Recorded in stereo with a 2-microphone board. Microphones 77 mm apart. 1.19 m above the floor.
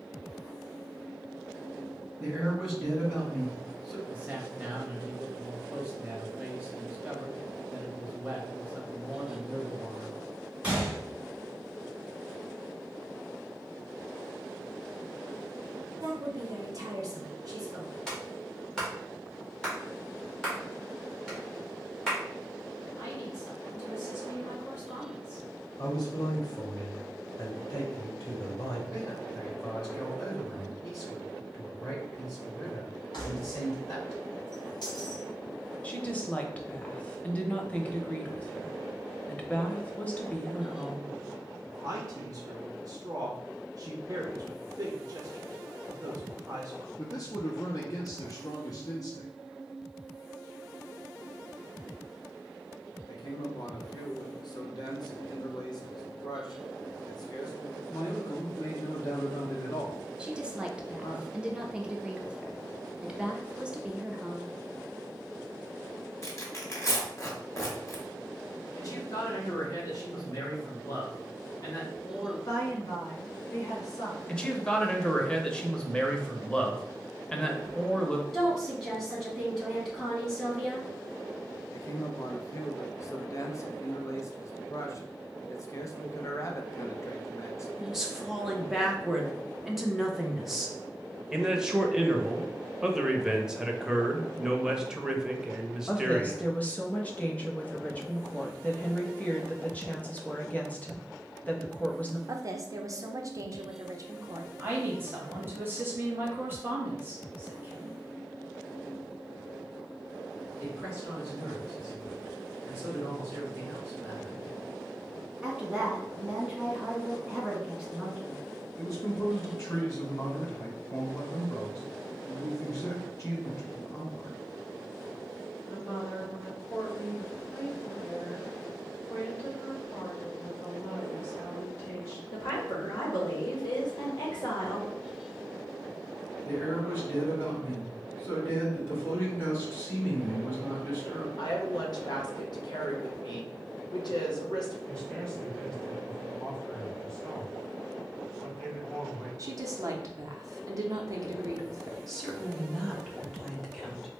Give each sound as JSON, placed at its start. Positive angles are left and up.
{"t": 2.2, "sound": "a man speaking", "side_deg": 0, "distance_m": 1.9}
{"t": 4.1, "sound": "a man speaking", "side_deg": -15, "distance_m": 1.1}
{"t": 10.6, "sound": "a gunshot", "side_deg": -15, "distance_m": 1.5}
{"t": 16.0, "sound": "a woman speaking", "side_deg": -50, "distance_m": 0.8}
{"t": 18.1, "sound": "a clap", "side_deg": 10, "distance_m": 1.4}
{"t": 22.9, "sound": "a woman speaking", "side_deg": 40, "distance_m": 1.9}
{"t": 25.8, "sound": "a man speaking", "side_deg": 55, "distance_m": 0.9}
{"t": 28.9, "sound": "a man speaking", "side_deg": 20, "distance_m": 0.9}
{"t": 33.1, "sound": "keys jangling", "side_deg": 70, "distance_m": 1.2}
{"t": 35.8, "sound": "a woman speaking", "side_deg": 20, "distance_m": 0.7}
{"t": 41.7, "sound": "a man speaking", "side_deg": -45, "distance_m": 0.7}
{"t": 47.0, "sound": "a man speaking", "side_deg": 50, "distance_m": 0.5}
{"t": 53.1, "sound": "a man speaking", "side_deg": 65, "distance_m": 0.9}
{"t": 57.9, "sound": "a man speaking", "side_deg": 45, "distance_m": 0.5}
{"t": 60.2, "sound": "a woman speaking", "side_deg": -10, "distance_m": 0.5}
{"t": 66.2, "sound": "tearing paper", "side_deg": 40, "distance_m": 0.9}
{"t": 68.8, "sound": "a man speaking", "side_deg": 55, "distance_m": 1.1}
{"t": 72.5, "sound": "a woman speaking", "side_deg": 60, "distance_m": 1.5}
{"t": 74.3, "sound": "a man speaking", "side_deg": 10, "distance_m": 0.6}
{"t": 78.3, "sound": "a woman speaking", "side_deg": 5, "distance_m": 2.0}
{"t": 81.7, "sound": "a man speaking", "side_deg": 45, "distance_m": 0.6}
{"t": 87.8, "sound": "a woman speaking", "side_deg": -5, "distance_m": 0.7}
{"t": 91.3, "sound": "a man speaking", "side_deg": -10, "distance_m": 0.6}
{"t": 95.9, "sound": "a woman speaking", "side_deg": 20, "distance_m": 0.6}
{"t": 102.3, "sound": "a woman speaking", "side_deg": -45, "distance_m": 0.6}
{"t": 104.6, "sound": "a woman speaking", "side_deg": -30, "distance_m": 1.0}
{"t": 110.6, "sound": "a woman speaking", "side_deg": 45, "distance_m": 1.8}
{"t": 115.4, "sound": "a woman speaking", "side_deg": -10, "distance_m": 1.5}
{"t": 118.8, "sound": "a man speaking", "side_deg": 45, "distance_m": 0.9}
{"t": 125.6, "sound": "a woman speaking", "side_deg": 30, "distance_m": 1.8}
{"t": 132.3, "sound": "a woman speaking", "side_deg": 70, "distance_m": 0.8}
{"t": 136.4, "sound": "a man speaking", "side_deg": 30, "distance_m": 1.9}
{"t": 141.4, "sound": "a woman speaking", "side_deg": 65, "distance_m": 0.9}
{"t": 144.9, "sound": "a man speaking", "side_deg": 10, "distance_m": 1.1}
{"t": 149.4, "sound": "a woman speaking", "side_deg": -45, "distance_m": 0.7}
{"t": 152.1, "sound": "a woman speaking", "side_deg": 5, "distance_m": 1.0}